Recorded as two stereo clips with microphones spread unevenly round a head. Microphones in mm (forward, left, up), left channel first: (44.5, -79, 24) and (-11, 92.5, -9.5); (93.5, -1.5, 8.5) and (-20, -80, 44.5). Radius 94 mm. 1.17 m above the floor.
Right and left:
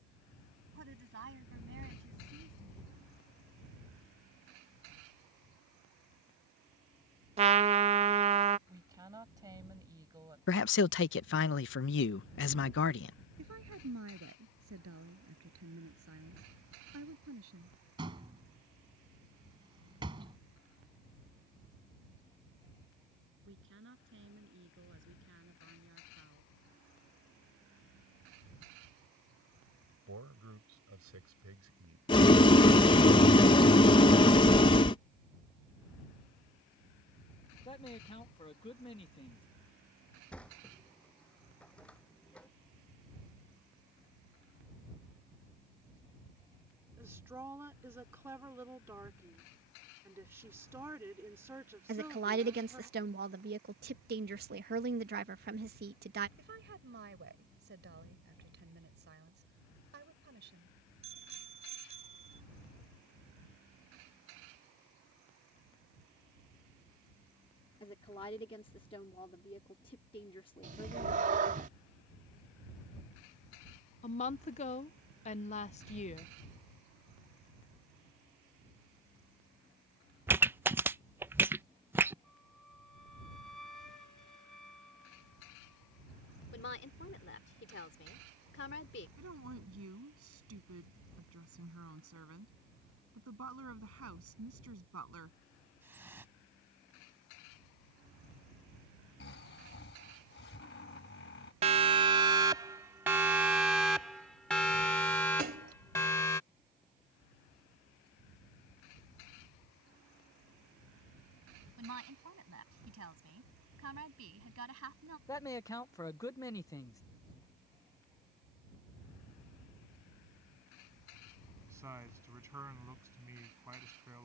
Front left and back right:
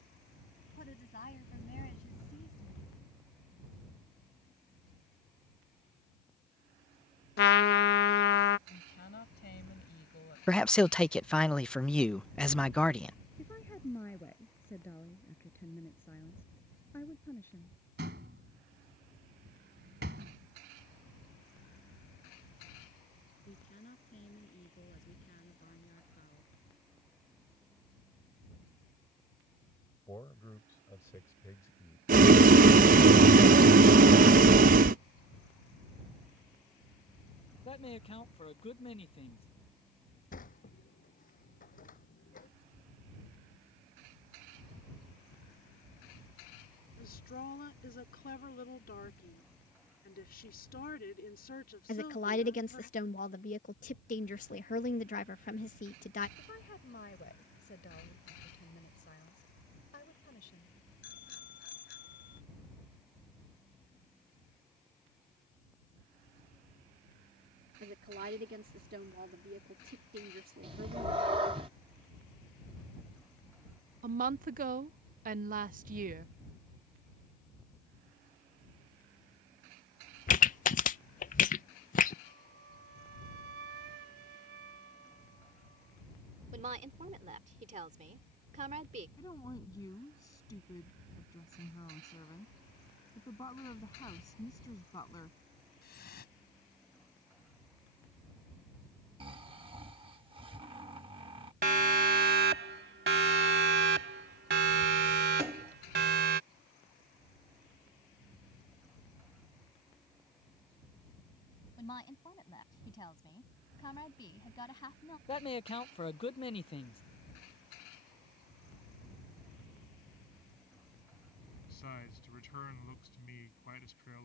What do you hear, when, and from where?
0.7 s a woman speaking: 80° left; by 2.9 s 85° left
7.4 s a trumpet: 50° left
8.7 s a woman speaking: 35° left
10.5 s a man speaking: 50° right
13.4 s a woman speaking: 115° left
18.0 s a door slam: 175° left
23.4 s a woman speaking: 85° left
30.1 s a man speaking: 110° left
32.1 s boiling: 135° right
37.6 s a man speaking: 10° right
40.3 s a sliding door: 10° left
47.0 s a woman speaking: 30° left
51.9 s a woman speaking: 75° left
56.4 s a woman speaking: 75° left
61.0 s a bicycle bell: 50° left
67.8 s a woman speaking: 135° right
70.6 s a cat meowing: 160° left
74.0 s a woman speaking: 130° right
80.3 s a pop: 30° left
82.2 s a flute: 160° right
86.5 s a woman speaking: 110° right
89.2 s a woman speaking: 110° left
95.8 s dripping: 25° left
99.2 s snoring: 100° right
101.6 s a siren: 165° left; by 106.4 s 145° right
105.4 s a splash: 150° left
111.8 s a woman speaking: 105° left
115.3 s a man speaking: 5° left
121.7 s a man speaking: 30° left